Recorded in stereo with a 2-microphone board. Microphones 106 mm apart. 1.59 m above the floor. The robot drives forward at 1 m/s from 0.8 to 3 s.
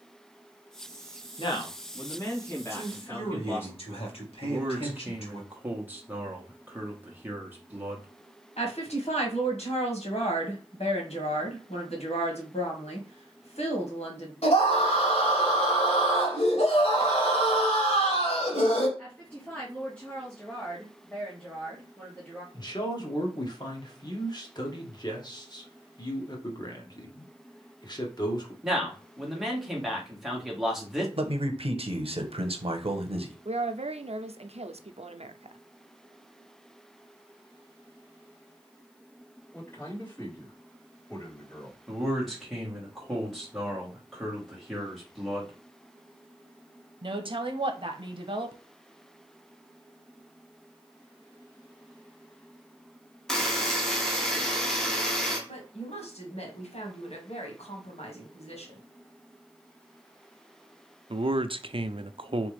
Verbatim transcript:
Now, when the man came back and found he had lost... to have to pay Words attention came to a cold snarl that curdled the hearer's blood. At fifty-five, Lord Charles Gerard, Baron Gerard, one of the Gerards of Bromley, filled London... At fifty-five, Lord Charles Gerard, Baron Gerard, one of the Gerard... In Shaw's work we find few studied jests, few epigrammatum, except those who... Now, when the man came back and found he had lost this... Let me repeat to you, said Prince Michael in his... We are a very nervous and careless people in America. What kind of figure? Put in the girl. The words came in a cold snarl that curdled the hearer's blood. No telling what that may develop. But you must admit, we found you in a very compromising position. The words came in a cold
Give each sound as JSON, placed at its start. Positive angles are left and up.
{"t": 1.4, "sound": "a man speaking", "side_deg": 50, "distance_m": 1.4}
{"t": 2.7, "sound": "a man speaking", "side_deg": 75, "distance_m": 1.8}
{"t": 4.4, "sound": "a man speaking", "side_deg": -15, "distance_m": 0.8}
{"t": 8.6, "sound": "a woman speaking", "side_deg": 85, "distance_m": 1.5}
{"t": 14.4, "sound": "a scream", "side_deg": 75, "distance_m": 1.7}
{"t": 19.0, "sound": "a woman speaking", "side_deg": 15, "distance_m": 1.6}
{"t": 22.5, "sound": "a man speaking", "side_deg": 40, "distance_m": 1.3}
{"t": 28.6, "sound": "a man speaking", "side_deg": 0, "distance_m": 1.6}
{"t": 31.2, "sound": "a man speaking", "side_deg": -65, "distance_m": 0.9}
{"t": 33.5, "sound": "a woman speaking", "side_deg": -75, "distance_m": 0.6}
{"t": 39.5, "sound": "a man speaking", "side_deg": 20, "distance_m": 3.5}
{"t": 41.9, "sound": "a man speaking", "side_deg": 0, "distance_m": 1.5}
{"t": 47.0, "sound": "a woman speaking", "side_deg": -55, "distance_m": 0.9}
{"t": 53.3, "sound": "a buzzer", "side_deg": 5, "distance_m": 1.3}
{"t": 55.5, "sound": "a woman speaking", "side_deg": 85, "distance_m": 1.7}
{"t": 61.1, "sound": "a man speaking", "side_deg": -55, "distance_m": 0.5}